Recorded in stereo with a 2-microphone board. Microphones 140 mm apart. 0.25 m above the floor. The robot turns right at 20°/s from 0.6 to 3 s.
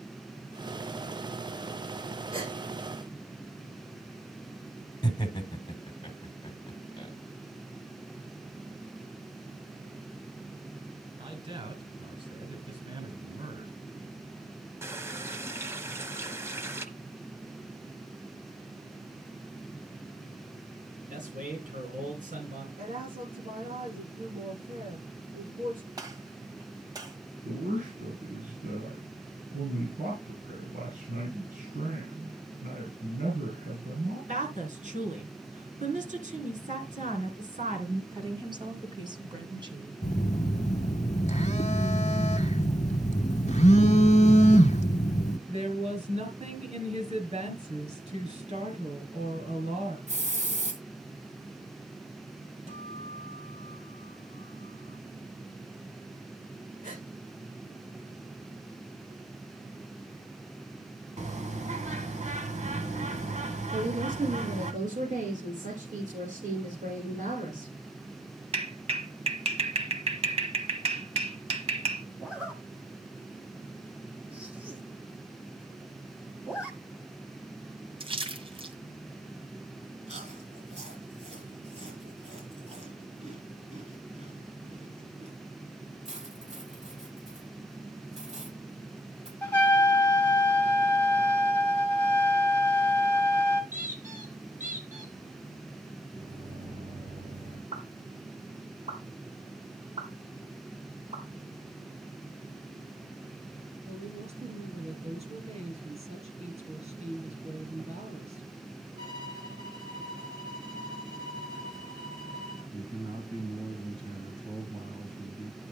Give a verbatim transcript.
doubt, I said, if this man has been murdered. Best waved her old sunbonnet. And as unto my eyes is no more fair. The worst of it is that when we talked to her last night in Strand, I've never had them up. Bathurst, truly. But Mister Toomey sat down at the side and cutting himself a piece of bread and cheese. There was nothing in his advances to startle or alarm. We must remember that those were days when such feats were esteemed as brave and valorous. Those were days when such feats were esteemed as brave and valorous. We cannot be more than ten or twelve miles from Beacon.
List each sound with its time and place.
2.3 s a gasp: 40° right (ahead or behind), 4.5 m; by 2.5 s 45° right (ahead or behind), 4.5 m
5.0 s laughter: 35° left (ahead or behind), 1.6 m
11.2 s a man speaking: 40° right (ahead or behind), 2.5 m
14.8 s a running tap: 20° right (ahead or behind), 1.1 m
21.1 s a man speaking: 65° right (ahead or behind), 3.5 m
22.8 s a woman speaking: 80° right, 7.5 m
26.0 s a gunshot: 30° right (ahead or behind), 1.5 m
27.4 s a man speaking: 70° right (ahead or behind), 3.5 m
34.3 s a woman speaking: 65° right (ahead or behind), 3 m
38.1 s a woman speaking: 35° right (ahead or behind), 2 m
40.0 s a phone buzzing: 55° left (ahead or behind), 0.8 m
45.5 s a woman speaking: 55° right (ahead or behind), 4 m
50.1 s a hiss: 55° right (ahead or behind), 3 m
52.7 s a guitar: 55° right (ahead or behind), 3.5 m
56.8 s a gasp: 75° right (ahead or behind), 8.5 m
61.2 s a bird: 60° right (ahead or behind), 1.2 m
63.7 s a woman speaking: 70° right (ahead or behind), 4.5 m
68.5 s a clap: 45° right (ahead or behind), 1.2 m
72.2 s a zipper: 10° right (ahead or behind), 1.9 m
78.0 s a splash: 40° right (ahead or behind), 1.8 m
80.1 s chewing: 55° right (ahead or behind), 5 m
86.0 s cutlery clinking: 55° right (ahead or behind), 3.5 m
89.4 s a trumpet: 15° left (ahead or behind), 1.5 m
93.7 s a squeak: 70° right (ahead or behind), 2.5 m
96.1 s a microwave: 60° right (ahead or behind), 5 m
97.7 s a pop: 55° right (ahead or behind), 3 m
103.9 s a woman speaking: 50° right (ahead or behind), 5 m
109.0 s a violin: 60° right (ahead or behind), 6 m
112.7 s a man speaking: 40° right (ahead or behind), 2 m